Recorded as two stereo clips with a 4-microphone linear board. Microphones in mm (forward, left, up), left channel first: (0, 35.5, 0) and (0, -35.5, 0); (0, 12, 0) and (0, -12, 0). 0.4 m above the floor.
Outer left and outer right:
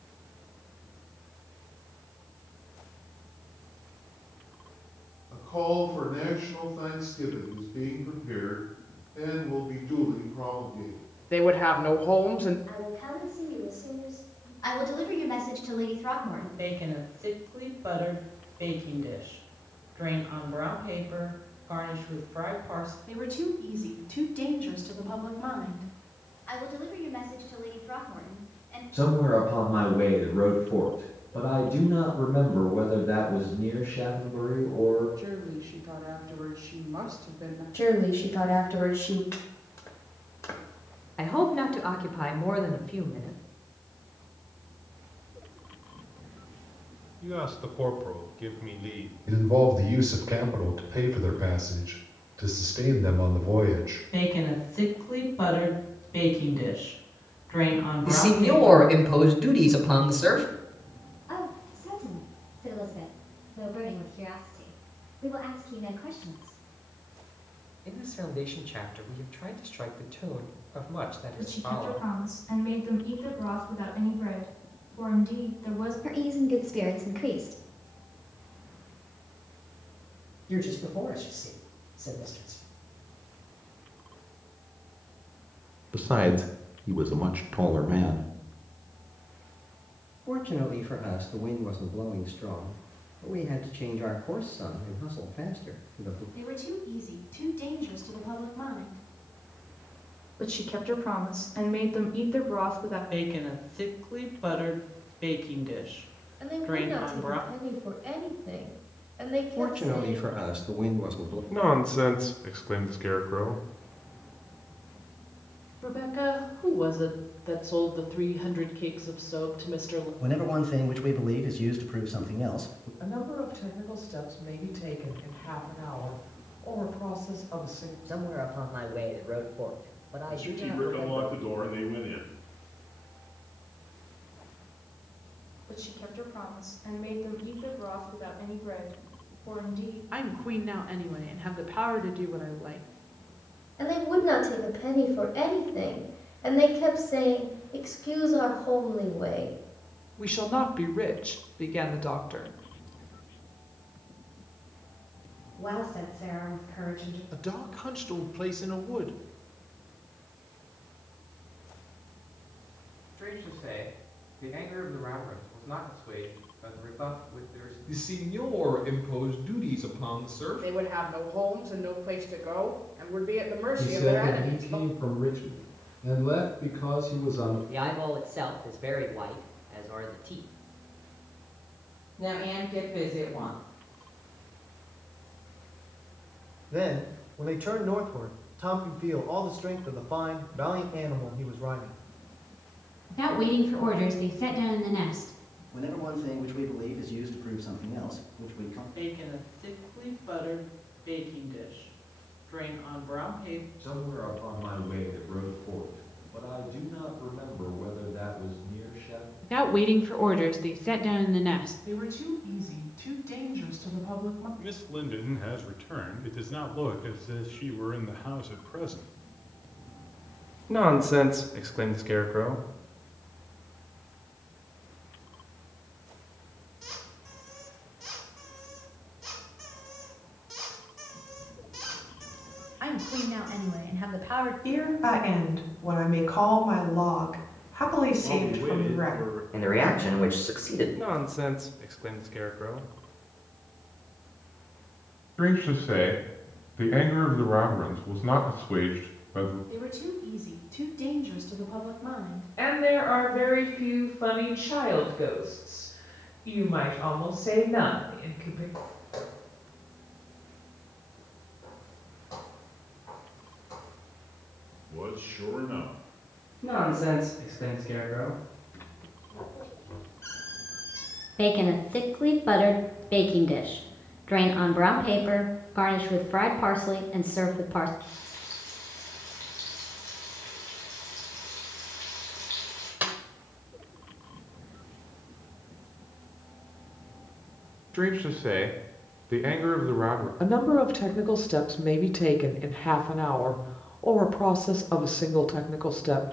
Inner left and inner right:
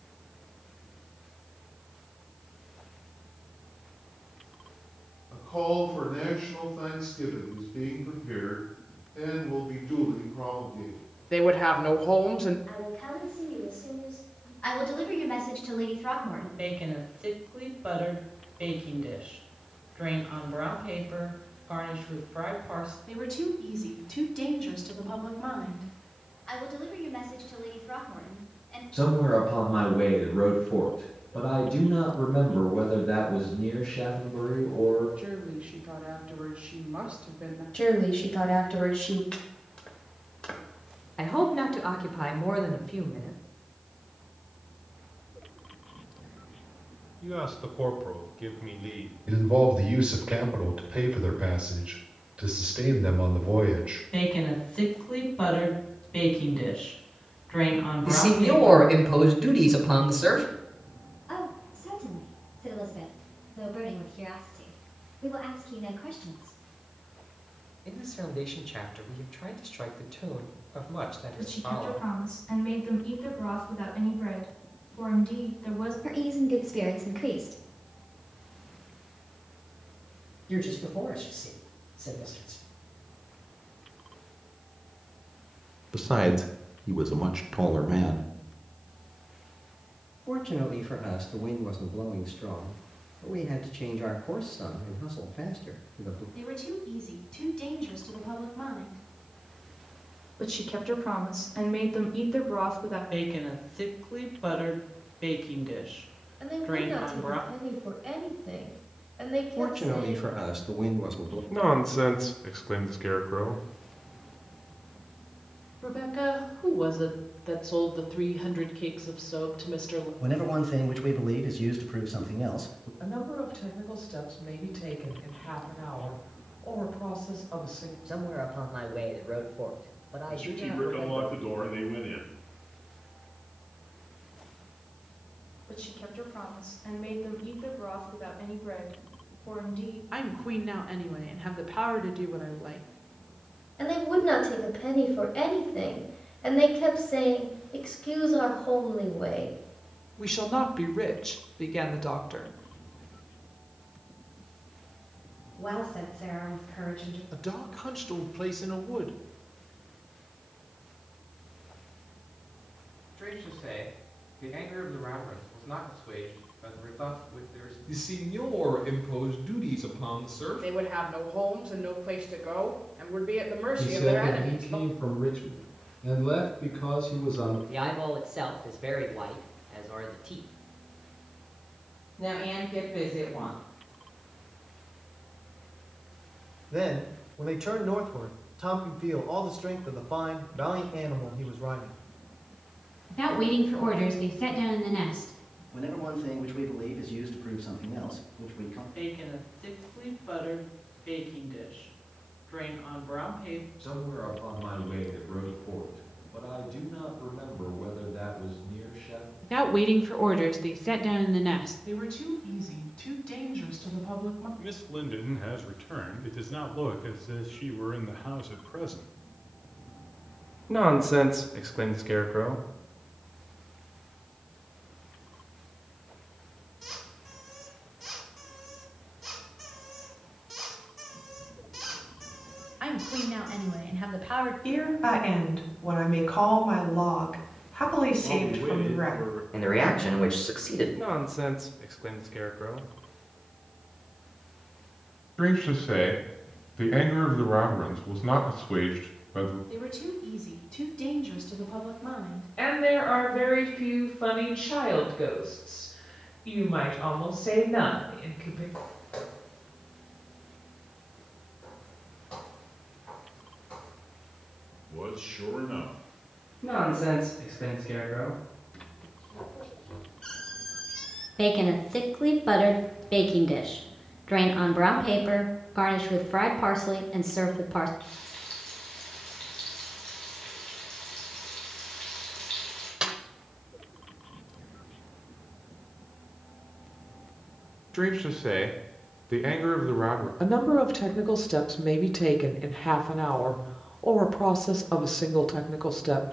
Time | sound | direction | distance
5.3 | a man speaking | 50° left (ahead or behind) | 2 m
11.3 | a woman speaking | 25° left (ahead or behind) | 0.8 m
12.7 | a woman speaking | 55° left (ahead or behind) | 3 m
14.6 | a woman speaking | 65° left (ahead or behind) | 3.5 m
16.6 | a woman speaking | 45° right (ahead or behind) | 1.9 m
23.1 | a woman speaking | 20° left (ahead or behind) | 2.5 m
26.5 | a woman speaking | 30° left (ahead or behind) | 2.5 m
28.9 | a man speaking | 40° left (ahead or behind) | 1.9 m
35.2 | a woman speaking | 55° right (ahead or behind) | 1.5 m
37.7 | a woman speaking | 40° left (ahead or behind) | 2 m
39.3 | chopping | 40° left (ahead or behind) | 1.3 m
41.2 | a man speaking | 15° left (ahead or behind) | 1.0 m
47.2 | a man speaking | 10° right (ahead or behind) | 1.2 m
49.3 | a man speaking | 45° right (ahead or behind) | 1.5 m
54.1 | a woman speaking | 50° left (ahead or behind) | 3 m
58.0 | a man speaking | 5° left (ahead or behind) | 1.6 m
61.3 | a woman speaking | 70° left (ahead or behind) | 2.5 m
67.8 | a man speaking | 15° left (ahead or behind) | 1.4 m
71.4 | a woman speaking | 55° left (ahead or behind) | 3.5 m
76.0 | a woman speaking | 5° left (ahead or behind) | 1.5 m
80.5 | a man speaking | 60° left (ahead or behind) | 3 m
85.9 | a man speaking | 20° right (ahead or behind) | 0.8 m
90.3 | a man speaking | 25° left (ahead or behind) | 2 m
96.3 | a woman speaking | 40° left (ahead or behind) | 3 m
100.4 | a woman speaking | 15° left (ahead or behind) | 1.0 m
103.1 | a woman speaking | 5° left (ahead or behind) | 1.4 m
106.4 | a woman speaking | 10° right (ahead or behind) | 2.5 m
109.6 | a man speaking | 15° right (ahead or behind) | 1.0 m
111.5 | a man speaking | 15° left (ahead or behind) | 0.9 m
115.8 | a woman speaking | 35° left (ahead or behind) | 1.5 m
120.2 | a man speaking | 10° left (ahead or behind) | 1.4 m
123.0 | a woman speaking | 40° left (ahead or behind) | 2.5 m
128.1 | a man speaking | 25° right (ahead or behind) | 1.2 m
130.3 | a man speaking | 65° left (ahead or behind) | 3 m
135.7 | a woman speaking | 55° left (ahead or behind) | 1.8 m
140.1 | a woman speaking | 20° right (ahead or behind) | 0.8 m
143.8 | a woman speaking | 50° left (ahead or behind) | 2.0 m
150.2 | a woman speaking | 20° left (ahead or behind) | 0.9 m
155.6 | a woman speaking | 60° left (ahead or behind) | 1.7 m
157.3 | a man speaking | 10° left (ahead or behind) | 0.8 m
163.2 | a man speaking | 40° left (ahead or behind) | 2.5 m
167.9 | a man speaking | 15° left (ahead or behind) | 1.9 m
170.6 | a woman speaking | 45° right (ahead or behind) | 1.1 m
173.8 | a man speaking | 45° left (ahead or behind) | 4 m
177.7 | a man speaking | 25° right (ahead or behind) | 0.9 m
182.2 | a woman speaking | 65° left (ahead or behind) | 3 m
186.7 | a man speaking | 15° right (ahead or behind) | 1.1 m
193.1 | a woman speaking | 70° left (ahead or behind) | 3.5 m
195.7 | a man speaking | 60° left (ahead or behind) | 2.5 m
198.9 | a woman speaking | 70° left (ahead or behind) | 3.5 m
203.8 | a man speaking | 25° left (ahead or behind) | 2.5 m
209.4 | a woman speaking | 15° left (ahead or behind) | 0.8 m
211.8 | a woman speaking | 40° left (ahead or behind) | 3 m
214.6 | a man speaking | 10° left (ahead or behind) | 1.1 m
220.7 | a man speaking | centre (ahead or behind) | 1.1 m
226.8 | a squeak | centre (ahead or behind) | 1.8 m
232.8 | a woman speaking | 40° right (ahead or behind) | 1.3 m
234.6 | a woman speaking | 50° left (ahead or behind) | 2 m
238.2 | a man speaking | 10° right (ahead or behind) | 1.3 m
239.5 | a man speaking | 35° left (ahead or behind) | 1.5 m
240.9 | a man speaking | centre (ahead or behind) | 0.8 m
245.4 | a man speaking | 30° left (ahead or behind) | 1.5 m
249.7 | a woman speaking | 45° left (ahead or behind) | 2 m
252.6 | a woman speaking | 45° left (ahead or behind) | 1.5 m
258.7 | footsteps | 75° left (ahead or behind) | 2.5 m
264.7 | a man speaking | 30° right (ahead or behind) | 1.4 m
266.6 | a man speaking | 80° left | 4.5 m
268.7 | a squeak | 40° left (ahead or behind) | 0.7 m
271.4 | a woman speaking | 25° left (ahead or behind) | 0.8 m
278.0 | frying | 50° left (ahead or behind) | 3 m
283.0 | a snare drum | 25° right (ahead or behind) | 1.1 m
287.9 | a man speaking | 20° right (ahead or behind) | 0.8 m
290.4 | a woman speaking | 20° left (ahead or behind) | 0.7 m